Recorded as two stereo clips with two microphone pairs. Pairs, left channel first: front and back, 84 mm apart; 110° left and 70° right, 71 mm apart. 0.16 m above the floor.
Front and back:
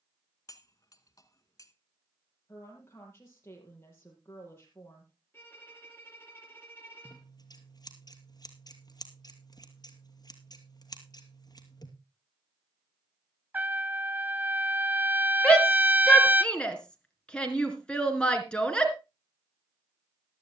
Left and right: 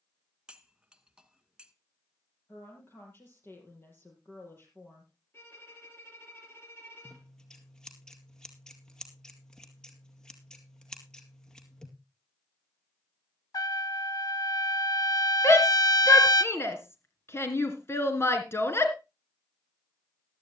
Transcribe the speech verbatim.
Her unconscious stateliness of girlish form. Mister Penis, can you fill my donut?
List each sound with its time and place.
0.5 s cutlery clinking: 5° left, 1.0 m
2.5 s a woman speaking: 55° left, 4.5 m
5.3 s a violin: 60° left, 3 m
7.0 s scissors: 30° left, 2 m
13.5 s a trumpet: 115° left, 0.5 m
15.4 s a shout: 75° left, 2.5 m